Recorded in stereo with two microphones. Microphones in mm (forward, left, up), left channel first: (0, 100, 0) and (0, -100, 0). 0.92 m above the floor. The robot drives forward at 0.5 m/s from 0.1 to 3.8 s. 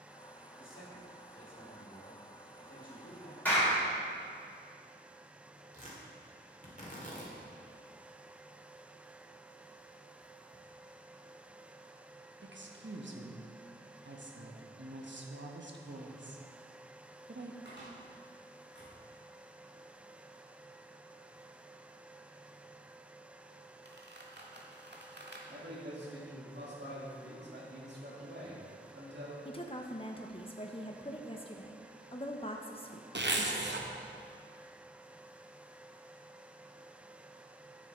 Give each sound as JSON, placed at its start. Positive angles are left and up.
{"t": 0.6, "sound": "a man speaking", "side_deg": 70, "distance_m": 2.5}
{"t": 3.5, "sound": "a clap", "side_deg": 10, "distance_m": 3.0}
{"t": 5.7, "sound": "tearing paper", "side_deg": 40, "distance_m": 2.0}
{"t": 12.4, "sound": "a woman speaking", "side_deg": -65, "distance_m": 1.0}
{"t": 17.6, "sound": "a cupboard door", "side_deg": -65, "distance_m": 3.0}
{"t": 23.9, "sound": "a squeak", "side_deg": -60, "distance_m": 1.1}
{"t": 25.5, "sound": "a man speaking", "side_deg": -60, "distance_m": 2.0}
{"t": 29.4, "sound": "a woman speaking", "side_deg": 30, "distance_m": 0.5}
{"t": 33.1, "sound": "a zipper", "side_deg": -60, "distance_m": 0.8}